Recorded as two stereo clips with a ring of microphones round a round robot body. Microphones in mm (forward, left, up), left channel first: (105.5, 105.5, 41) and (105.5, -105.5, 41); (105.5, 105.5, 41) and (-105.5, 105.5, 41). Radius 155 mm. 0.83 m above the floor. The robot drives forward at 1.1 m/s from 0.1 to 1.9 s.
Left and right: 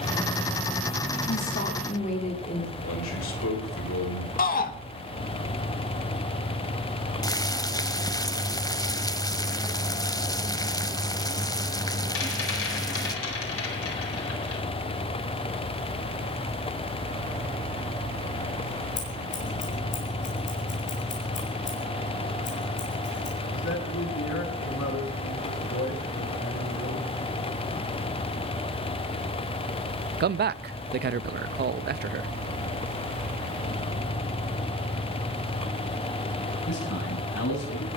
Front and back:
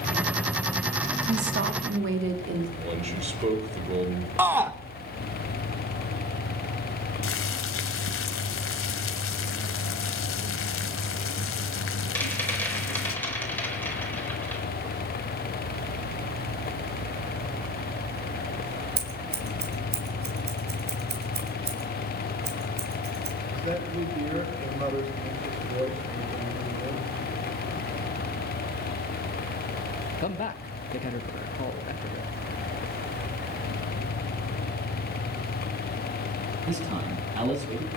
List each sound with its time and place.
1.3 s a woman speaking: 140° left, 1.1 m; by 2.7 s 155° left, 1.7 m
2.8 s a man speaking: 120° left, 4 m
4.4 s a shout: 105° left, 1.1 m
7.2 s boiling: 15° left, 1.8 m
12.2 s a rattle: 80° left, 4.5 m
19.0 s scissors: 140° left, 4 m
23.5 s a man speaking: 130° left, 10 m
30.2 s a man speaking: 55° right, 0.6 m
36.7 s a man speaking: 125° left, 9 m